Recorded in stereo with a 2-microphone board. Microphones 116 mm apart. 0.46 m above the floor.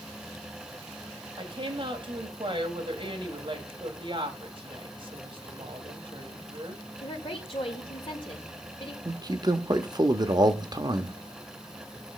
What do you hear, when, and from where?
1.4 s a woman speaking: 45° right (ahead or behind), 2.0 m
7.0 s a woman speaking: 50° left (ahead or behind), 2.0 m
9.1 s a man speaking: 35° right (ahead or behind), 0.9 m